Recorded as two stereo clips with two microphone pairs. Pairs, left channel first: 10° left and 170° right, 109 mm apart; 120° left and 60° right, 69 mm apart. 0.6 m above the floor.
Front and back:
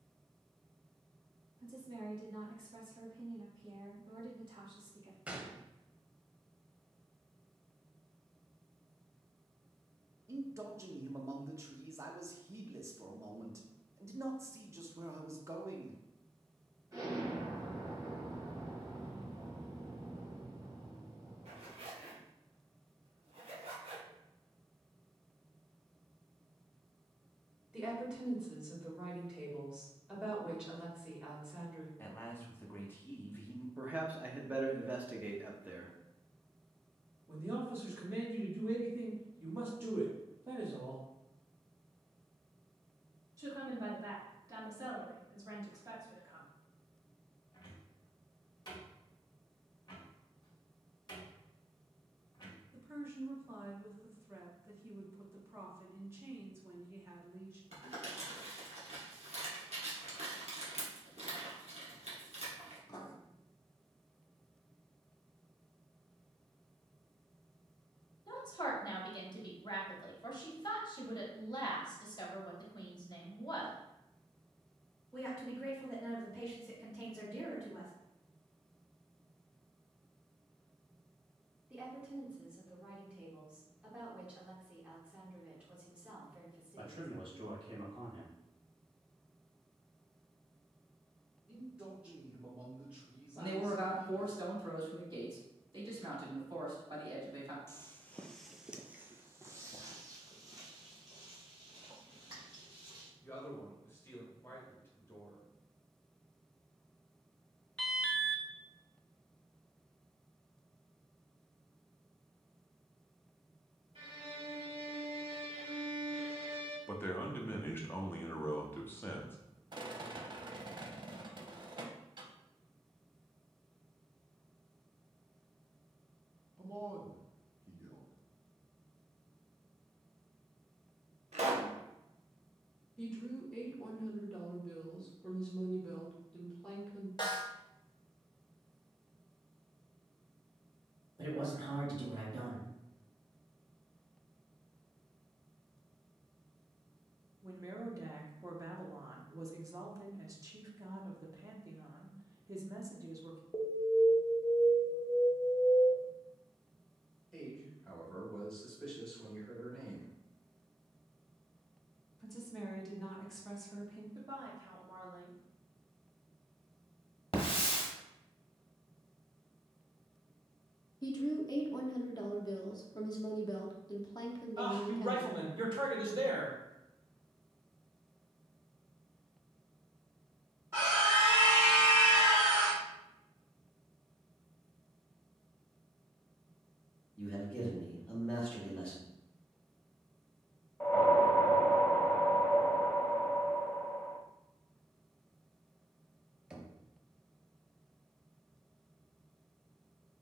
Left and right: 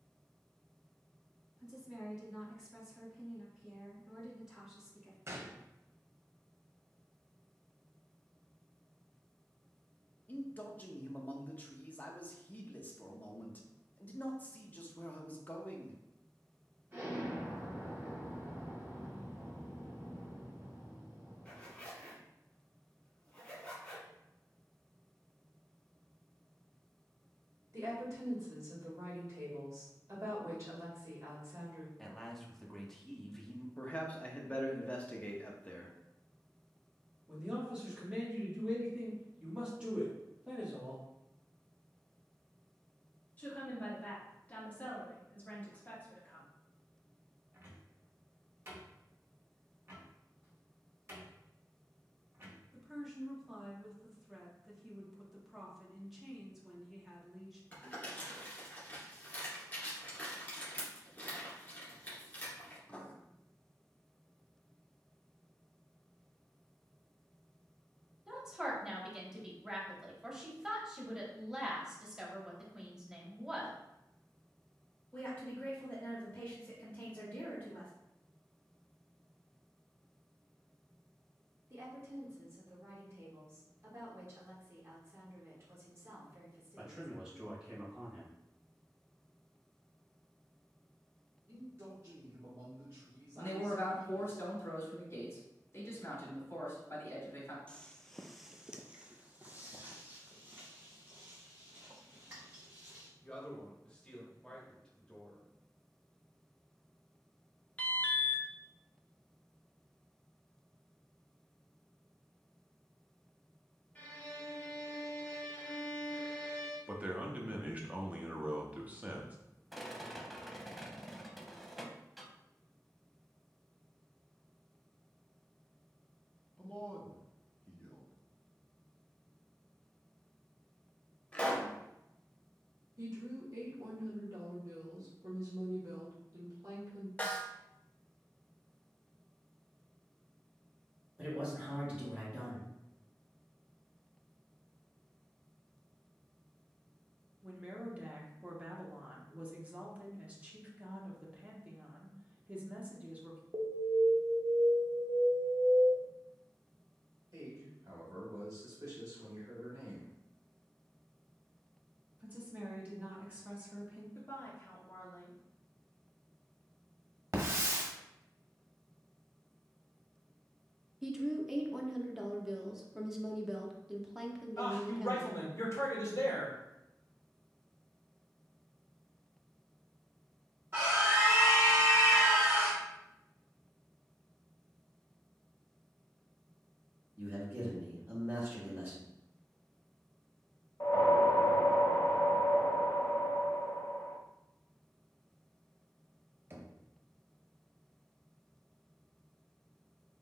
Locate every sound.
1.6 s a woman speaking: 140° right, 2 m
5.3 s a gunshot: 95° right, 0.5 m
10.3 s a man speaking: 155° left, 0.6 m
16.9 s an explosion: 115° right, 1.9 m
21.4 s a zipper: 165° right, 1.6 m
27.7 s a woman speaking: 90° right, 1.9 m
32.0 s a man speaking: 45° left, 0.7 m
33.8 s a man speaking: 145° left, 0.7 m
37.3 s a man speaking: 120° right, 1.2 m
43.4 s a woman speaking: 165° left, 1.4 m
47.5 s a cupboard door: 25° right, 1.5 m
52.7 s a woman speaking: 140° right, 0.9 m
57.7 s crumpling: 175° right, 2 m
62.9 s writing: 55° left, 0.7 m
68.3 s a woman speaking: 15° left, 1.1 m
75.1 s a woman speaking: 85° left, 1.2 m
81.7 s a woman speaking: 95° right, 1.7 m
86.8 s a man speaking: 135° right, 2 m
91.5 s a man speaking: 95° right, 1.1 m
93.3 s a man speaking: 155° left, 2 m
97.7 s footsteps: 60° left, 0.7 m; by 103.1 s 120° right, 3 m
103.2 s a man speaking: 55° left, 1.1 m
107.8 s an alarm: 80° left, 0.5 m
114.0 s a violin: 175° right, 2.0 m
116.9 s a man speaking: 30° right, 0.6 m
119.7 s a rattle: 150° right, 0.5 m
126.6 s a man speaking: 165° left, 0.8 m
131.3 s a pop: 170° right, 0.7 m
133.0 s a woman speaking: 75° right, 1.4 m
137.2 s a snare drum: 55° left, 0.6 m
141.2 s a man speaking: 125° right, 1.9 m
147.4 s a woman speaking: 120° right, 0.8 m
153.5 s an alarm: 45° right, 0.5 m
157.3 s a man speaking: 75° right, 2.0 m
162.2 s a woman speaking: 75° right, 1.1 m
164.2 s a woman speaking: 150° left, 0.9 m
167.3 s a hiss: 20° right, 1.4 m
171.0 s a woman speaking: 20° left, 0.7 m
174.6 s a man speaking: 155° left, 1.3 m
180.7 s a scream: 110° right, 1.8 m
187.2 s a man speaking: 60° right, 1.0 m
190.8 s a whoosh: 80° left, 0.6 m
196.5 s knocking: 95° right, 0.6 m